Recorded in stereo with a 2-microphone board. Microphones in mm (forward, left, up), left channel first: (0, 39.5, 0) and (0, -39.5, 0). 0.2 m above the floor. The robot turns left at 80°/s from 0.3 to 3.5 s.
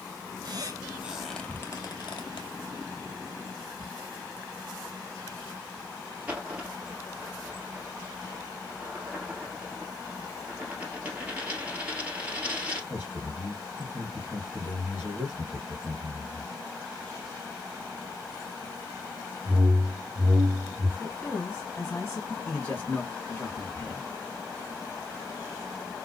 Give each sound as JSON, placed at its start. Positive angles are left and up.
{"t": 0.4, "sound": "a squeak", "side_deg": -65, "distance_m": 1.0}
{"t": 6.3, "sound": "a dropped coin", "side_deg": -20, "distance_m": 1.7}
{"t": 12.9, "sound": "a man speaking", "side_deg": -15, "distance_m": 2.0}
{"t": 19.4, "sound": "a whoosh", "side_deg": 0, "distance_m": 3.0}
{"t": 21.0, "sound": "a woman speaking", "side_deg": 25, "distance_m": 1.4}
{"t": 22.4, "sound": "a man speaking", "side_deg": 15, "distance_m": 2.0}